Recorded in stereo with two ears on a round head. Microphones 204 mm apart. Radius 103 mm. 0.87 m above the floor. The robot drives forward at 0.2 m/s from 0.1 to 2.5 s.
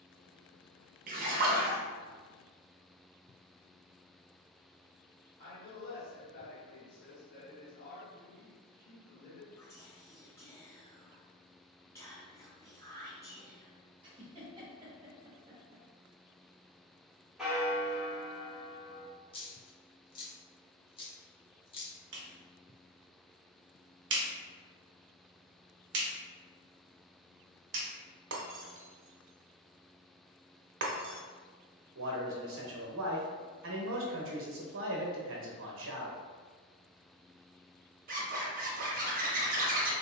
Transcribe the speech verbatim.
I will less emphatically insist that it is our duty to keep the living things moving. Don't look behind you. Water is an essential of life, and in most countries the supply of it depends upon shower.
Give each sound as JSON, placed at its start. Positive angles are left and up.
{"t": 1.1, "sound": "a splash", "side_deg": -35, "distance_m": 0.6}
{"t": 5.4, "sound": "a man speaking", "side_deg": 50, "distance_m": 1.3}
{"t": 9.6, "sound": "whispering", "side_deg": 15, "distance_m": 0.5}
{"t": 14.0, "sound": "a giggle", "side_deg": -20, "distance_m": 0.7}
{"t": 17.4, "sound": "a bell", "side_deg": -5, "distance_m": 0.9}
{"t": 19.3, "sound": "a dropped coin", "side_deg": 25, "distance_m": 0.6}
{"t": 22.1, "sound": "a clap", "side_deg": -55, "distance_m": 0.8}
{"t": 28.3, "sound": "breaking glass", "side_deg": -50, "distance_m": 0.7}
{"t": 31.9, "sound": "a man speaking", "side_deg": -65, "distance_m": 0.8}
{"t": 38.1, "sound": "a zipper", "side_deg": -40, "distance_m": 0.7}